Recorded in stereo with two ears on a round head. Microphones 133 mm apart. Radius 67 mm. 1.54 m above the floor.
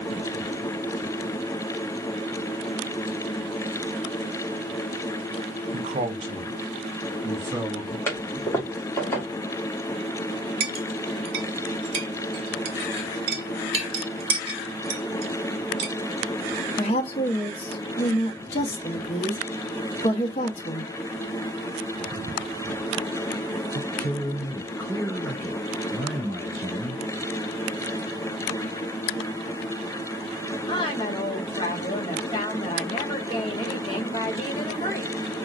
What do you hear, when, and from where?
5.7 s a man speaking: 50° right (ahead or behind), 0.8 m; by 8.0 s 15° right (ahead or behind), 2.5 m
8.1 s a toilet flushing: 15° left (ahead or behind), 1.3 m
10.6 s a clink: 40° right (ahead or behind), 0.9 m
16.8 s a woman speaking: 40° left (ahead or behind), 0.8 m
23.7 s a man speaking: 15° left (ahead or behind), 2.5 m
30.7 s a woman speaking: 35° left (ahead or behind), 1.4 m